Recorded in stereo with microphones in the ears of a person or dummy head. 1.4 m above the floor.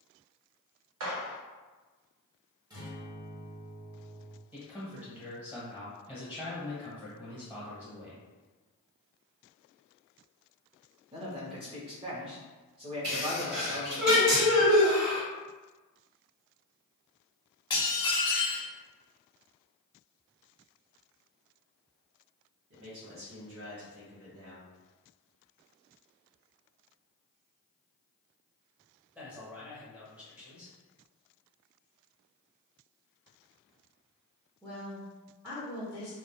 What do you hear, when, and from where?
1.0 s a gunshot: 55° right (ahead or behind), 0.6 m
2.7 s a guitar: 15° right (ahead or behind), 0.7 m
4.5 s a man speaking: 5° right (ahead or behind), 1.1 m
11.1 s a man speaking: 25° right (ahead or behind), 0.7 m
13.0 s a sneeze: 75° right (ahead or behind), 1.3 m
17.7 s dishes clattering: 20° left (ahead or behind), 0.7 m
22.7 s a man speaking: 60° right (ahead or behind), 1.1 m
29.1 s a man speaking: 5° right (ahead or behind), 0.7 m
34.6 s a woman speaking: centre (ahead or behind), 0.6 m